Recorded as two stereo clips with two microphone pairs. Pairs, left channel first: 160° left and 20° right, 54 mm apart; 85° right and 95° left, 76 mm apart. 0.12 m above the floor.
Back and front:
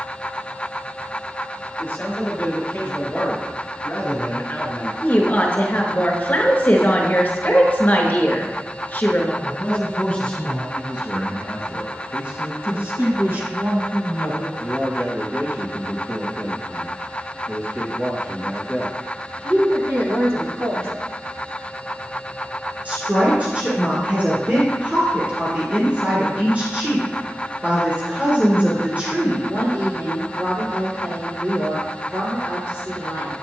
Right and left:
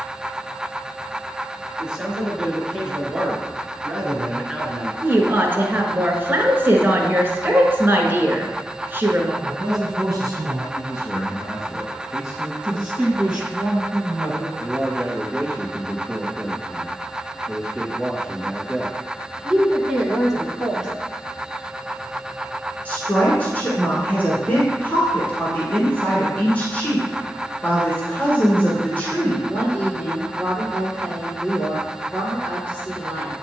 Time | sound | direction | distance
1.8 | a man speaking | 175° left | 1.4 m
5.0 | a woman speaking | 140° left | 1.2 m
9.4 | a man speaking | 85° left | 2.5 m
10.7 | a man speaking | 70° right | 1.7 m
12.6 | a man speaking | 20° left | 3 m
14.6 | a man speaking | 20° left | 2.5 m
19.4 | a woman speaking | 15° left | 2.5 m
22.9 | a woman speaking | 40° right | 1.8 m
29.5 | a woman speaking | 20° right | 2.5 m